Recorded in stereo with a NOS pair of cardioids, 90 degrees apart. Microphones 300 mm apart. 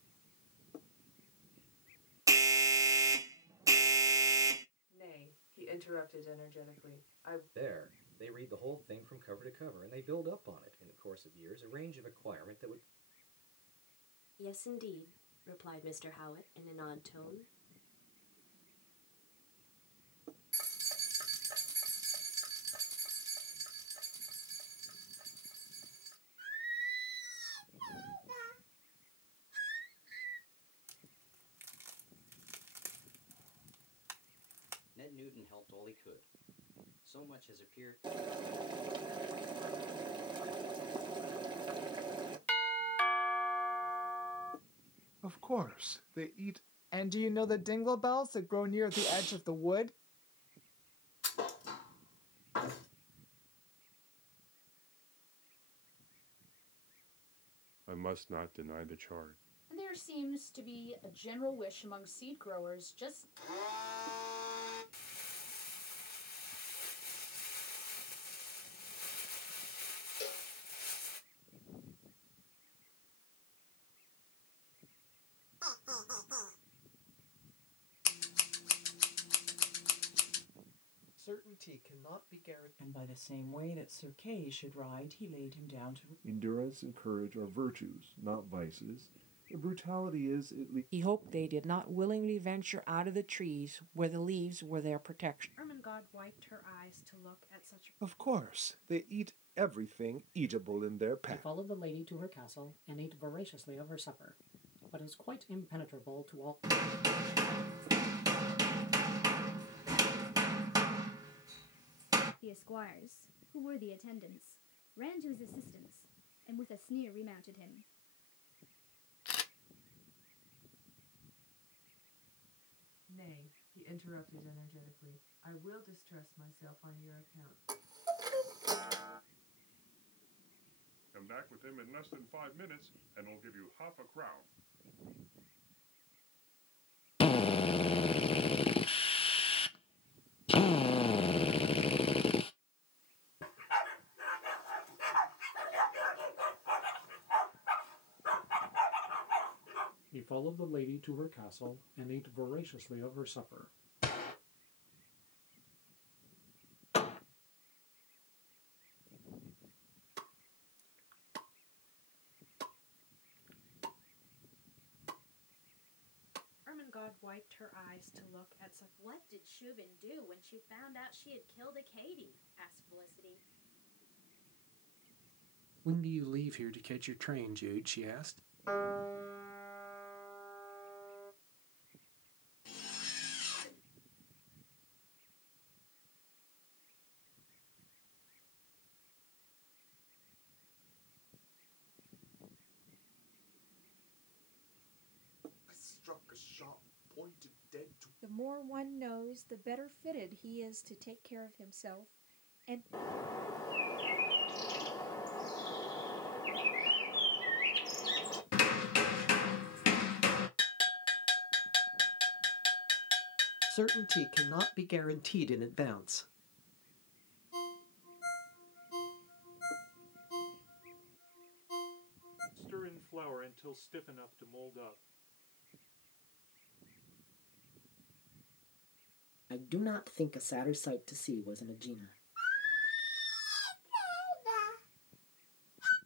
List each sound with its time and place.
2.3 s an alarm: 10° right, 0.5 m
4.9 s a woman speaking: 70° left, 3 m
7.5 s a man speaking: 45° right, 1.4 m
14.4 s a woman speaking: 65° left, 1.7 m
20.5 s keys jangling: 15° right, 1.8 m
26.4 s singing: 35° right, 1.9 m
30.9 s a crack: 10° right, 1.2 m
35.0 s a man speaking: 30° left, 2 m
38.0 s boiling: 15° right, 1.3 m
42.5 s a doorbell: 5° left, 1.9 m
45.2 s a man speaking: 5° right, 0.8 m
46.9 s a woman speaking: 15° left, 0.7 m
48.9 s breathing: 65° right, 0.7 m
51.2 s a thud: 65° left, 3.5 m
57.9 s a man speaking: 30° right, 0.6 m
59.7 s a woman speaking: 20° left, 2 m
63.4 s a blender: 60° left, 3.5 m
64.9 s crumpling: 35° left, 1.7 m
70.2 s a cowbell: 40° left, 0.7 m
75.6 s laughter: 5° right, 1.9 m
78.0 s scissors: 65° left, 1.1 m
81.2 s a man speaking: 30° left, 2.5 m
82.8 s a woman speaking: 25° left, 2 m
86.2 s a man speaking: 25° right, 0.8 m
90.9 s a woman speaking: 30° right, 0.5 m
95.6 s a woman speaking: 45° left, 1.8 m
98.0 s a man speaking: 25° right, 0.6 m
101.3 s a man speaking: 20° left, 1.4 m
106.6 s hammering: 15° right, 1.4 m
112.4 s a woman speaking: 65° left, 0.7 m
119.2 s a camera shutter: 55° left, 0.7 m
123.1 s a woman speaking: 55° left, 3.5 m
127.7 s a chime: 15° right, 0.7 m
131.1 s a man speaking: 45° right, 1.5 m
137.2 s a drill: 20° left, 0.5 m
143.4 s a dog barking: 50° left, 3 m
150.1 s a man speaking: 55° left, 1.2 m
154.0 s a gunshot: 30° left, 2.5 m
156.9 s a door slam: 20° left, 0.7 m
160.2 s a pop: 40° right, 0.9 m
166.7 s a woman speaking: 45° left, 2 m
169.0 s a woman speaking: 55° left, 2.5 m
175.8 s a man speaking: 70° right, 0.8 m
178.7 s a piano: 10° left, 1.3 m
182.7 s a zipper: 60° left, 1.0 m
195.7 s a man speaking: 60° left, 2.5 m
198.2 s a woman speaking: 30° right, 0.9 m
202.9 s a bird: 15° left, 1.8 m
208.5 s hammering: 65° left, 1.5 m
210.6 s a bell: 20° left, 1.4 m
213.7 s a man speaking: 65° left, 1.1 m
217.5 s a ringtone: 55° left, 2 m
222.6 s a man speaking: 65° left, 2.5 m
229.5 s a man speaking: 30° left, 1.7 m
232.4 s singing: 55° left, 3 m